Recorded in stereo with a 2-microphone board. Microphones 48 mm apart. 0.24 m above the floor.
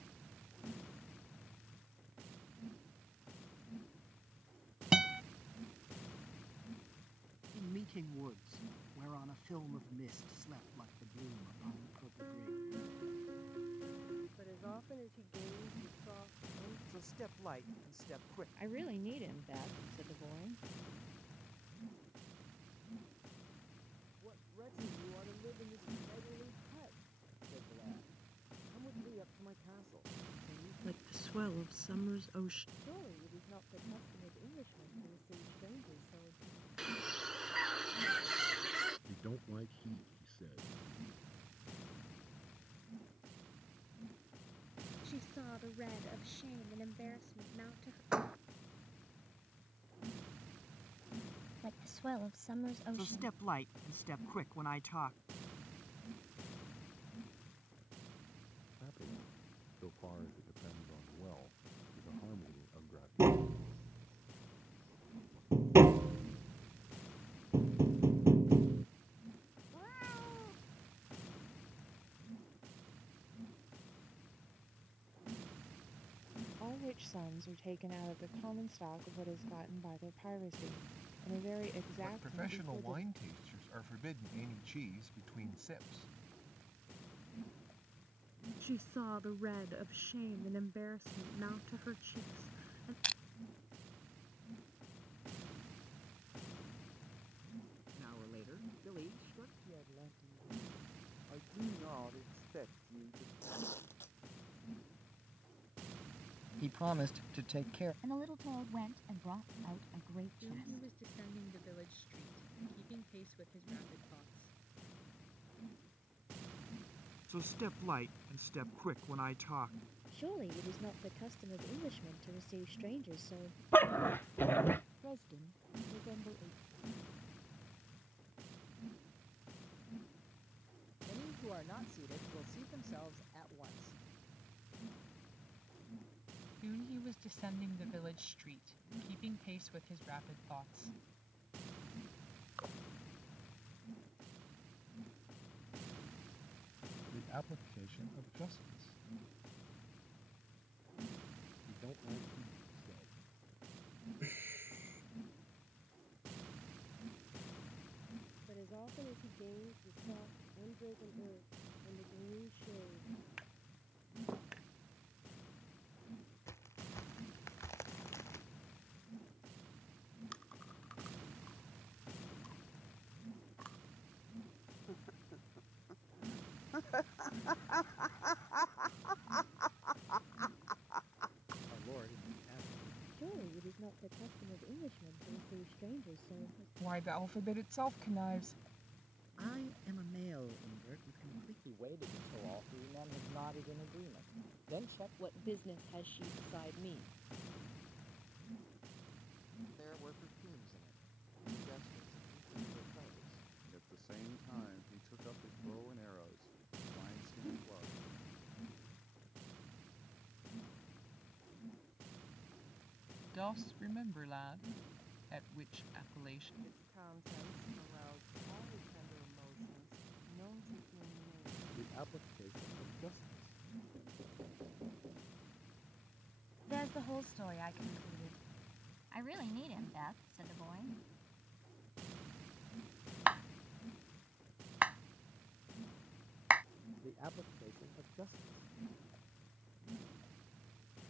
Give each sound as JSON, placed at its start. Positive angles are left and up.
{"t": 4.9, "sound": "a guitar", "side_deg": -15}
{"t": 7.5, "sound": "a man speaking", "side_deg": -20}
{"t": 12.2, "sound": "a piano", "side_deg": -70}
{"t": 14.4, "sound": "a woman speaking", "side_deg": 10}
{"t": 16.9, "sound": "a man speaking", "side_deg": 10}
{"t": 18.6, "sound": "a woman speaking", "side_deg": -25}
{"t": 24.2, "sound": "a man speaking", "side_deg": -85}
{"t": 30.8, "sound": "a woman speaking", "side_deg": -20}
{"t": 32.8, "sound": "a woman speaking", "side_deg": 70}
{"t": 36.8, "sound": "a bird", "side_deg": -10}
{"t": 39.1, "sound": "a man speaking", "side_deg": 15}
{"t": 45.0, "sound": "a woman speaking", "side_deg": 0}
{"t": 48.1, "sound": "a door slam", "side_deg": -20}
{"t": 51.6, "sound": "a woman speaking", "side_deg": -10}
{"t": 52.9, "sound": "a man speaking", "side_deg": 45}
{"t": 58.8, "sound": "a man speaking", "side_deg": 65}
{"t": 63.2, "sound": "tapping", "side_deg": -75}
{"t": 69.7, "sound": "a cat meowing", "side_deg": 25}
{"t": 76.6, "sound": "a woman speaking", "side_deg": -5}
{"t": 82.0, "sound": "a man speaking", "side_deg": -15}
{"t": 88.6, "sound": "a woman speaking", "side_deg": -65}
{"t": 93.0, "sound": "crushing", "side_deg": 25}
{"t": 97.9, "sound": "a man speaking", "side_deg": -40}
{"t": 99.6, "sound": "a man speaking", "side_deg": -30}
{"t": 101.3, "sound": "a woman speaking", "side_deg": -60}
{"t": 103.4, "sound": "tearing paper", "side_deg": 65}
{"t": 106.6, "sound": "a man speaking", "side_deg": -25}
{"t": 108.0, "sound": "a woman speaking", "side_deg": -40}
{"t": 110.4, "sound": "a woman speaking", "side_deg": 30}
{"t": 117.3, "sound": "a man speaking", "side_deg": -55}
{"t": 120.1, "sound": "a woman speaking", "side_deg": 5}
{"t": 123.7, "sound": "a dog barking", "side_deg": 45}
{"t": 125.0, "sound": "a woman speaking", "side_deg": 5}
{"t": 131.1, "sound": "a woman speaking", "side_deg": 10}
{"t": 136.6, "sound": "a woman speaking", "side_deg": -25}
{"t": 142.6, "sound": "a splash", "side_deg": -40}
{"t": 147.1, "sound": "a man speaking", "side_deg": 20}
{"t": 151.7, "sound": "a man speaking", "side_deg": -25}
{"t": 154.2, "sound": "breathing", "side_deg": -50}
{"t": 158.5, "sound": "a woman speaking", "side_deg": 50}
{"t": 163.4, "sound": "tapping", "side_deg": -10}
{"t": 166.5, "sound": "a crack", "side_deg": 80}
{"t": 170.3, "sound": "chewing", "side_deg": 25}
{"t": 174.9, "sound": "laughter", "side_deg": 85}
{"t": 181.7, "sound": "a man speaking", "side_deg": 60}
{"t": 183.1, "sound": "a woman speaking", "side_deg": 25}
{"t": 186.8, "sound": "a woman speaking", "side_deg": 15}
{"t": 189.4, "sound": "a man speaking", "side_deg": -15}
{"t": 191.7, "sound": "a man speaking", "side_deg": -75}
{"t": 195.2, "sound": "a woman speaking", "side_deg": 35}
{"t": 199.8, "sound": "a man speaking", "side_deg": 20}
{"t": 203.7, "sound": "a man speaking", "side_deg": 10}
{"t": 207.4, "sound": "a whoosh", "side_deg": 5}
{"t": 213.3, "sound": "a woman speaking", "side_deg": -10}
{"t": 216.6, "sound": "a woman speaking", "side_deg": -85}
{"t": 221.7, "sound": "a man speaking", "side_deg": 55}
{"t": 223.9, "sound": "knocking", "side_deg": -75}
{"t": 226.7, "sound": "a woman speaking", "side_deg": 30}
{"t": 229.1, "sound": "a woman speaking", "side_deg": -20}
{"t": 233.3, "sound": "a clap", "side_deg": -35}
{"t": 237.0, "sound": "a man speaking", "side_deg": -45}